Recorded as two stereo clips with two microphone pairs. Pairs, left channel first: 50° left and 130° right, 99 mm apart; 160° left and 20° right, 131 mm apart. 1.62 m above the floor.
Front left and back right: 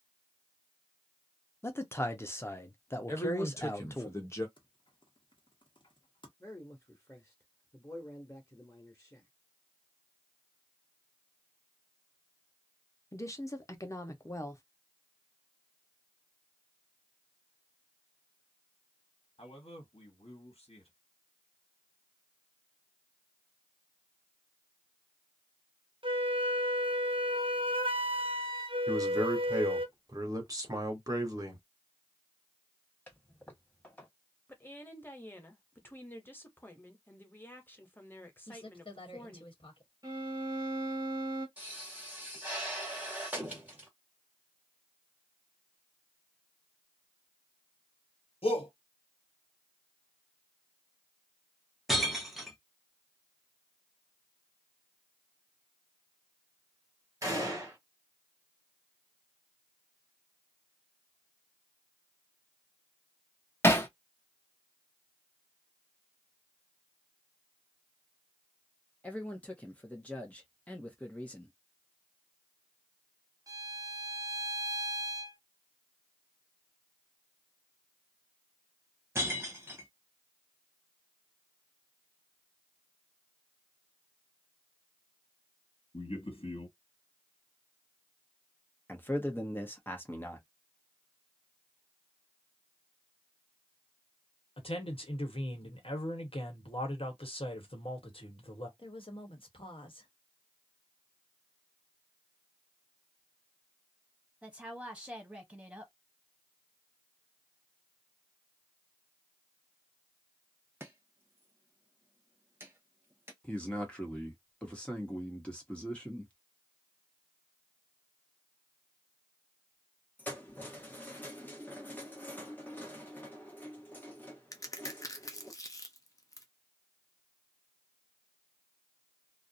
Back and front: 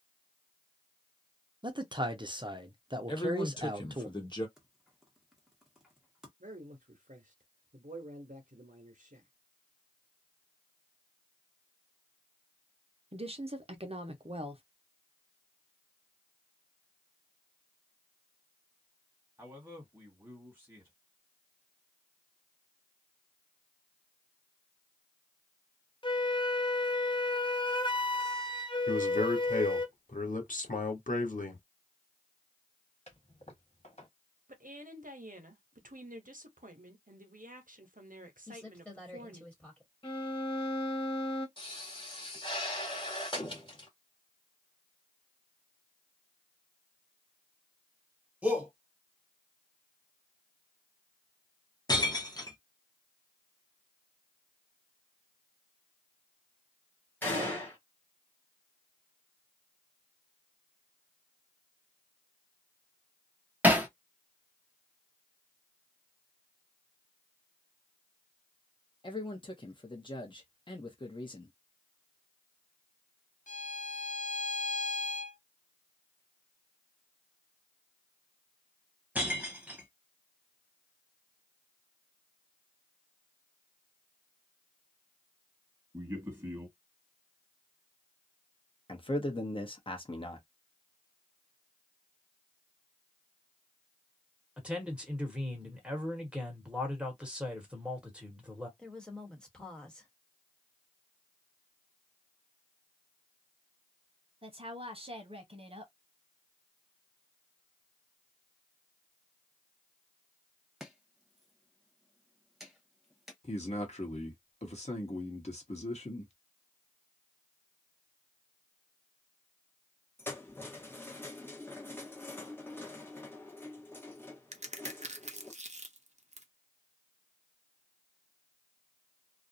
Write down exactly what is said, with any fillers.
Let the tide decide. That will Everyone carry us took out him to... for the ju- Very much refreshed, the boy ran back to the miner's shack. Conditions of economic wealth. However, we will see it. She was very pale, but her lips smiled bravely. But Anne and Diana, between their disappointment and the reaction from their excitement, he slipped the letter into his pocket. Whoa! Everyone took him for the judge, and with good reason. We get the feel. And further than this, ask me not. Attendants intervened and ever and again blotted out the sight of the multitude to the left. There was a moment's pause. That's how I said reckon it up. He is naturally of a sanguine disposition.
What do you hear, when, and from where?
1.6 s a man speaking: 5° left, 0.6 m
3.1 s a man speaking: 110° left, 0.9 m
4.6 s typing on a keyboard: 70° left, 1.0 m
6.4 s a man speaking: 10° right, 0.7 m
13.1 s a woman speaking: 5° left, 0.7 m
19.4 s a man speaking: 55° left, 1.4 m
26.0 s a flute: 145° right, 0.6 m
28.9 s a man speaking: straight behind, 1.0 m
33.1 s a toilet flushing: 125° left, 1.2 m
34.5 s a woman speaking: 20° right, 0.8 m
38.5 s a woman speaking: 75° left, 1.1 m
40.0 s a violin: 165° right, 1.3 m
41.6 s a pop: 160° left, 1.5 m
48.4 s a shout: 60° left, 1.2 m
51.9 s breaking glass: 140° left, 0.8 m
57.2 s a gunshot: 135° right, 1.6 m
63.6 s hammering: 40° left, 0.6 m
69.0 s a man speaking: 120° left, 0.6 m
73.5 s a violin: straight behind, 0.6 m
79.2 s breaking glass: 85° right, 0.8 m
85.9 s a man speaking: 55° left, 1.5 m
88.9 s a man speaking: 120° left, 0.7 m
94.6 s a man speaking: 65° left, 1.1 m
98.8 s a woman speaking: 80° left, 1.0 m
104.4 s a woman speaking: 50° right, 0.7 m
110.8 s chopping: 105° right, 0.9 m
113.4 s a man speaking: 130° left, 0.9 m
120.2 s keys jangling: 105° left, 0.8 m
124.5 s a crack: straight ahead, 0.5 m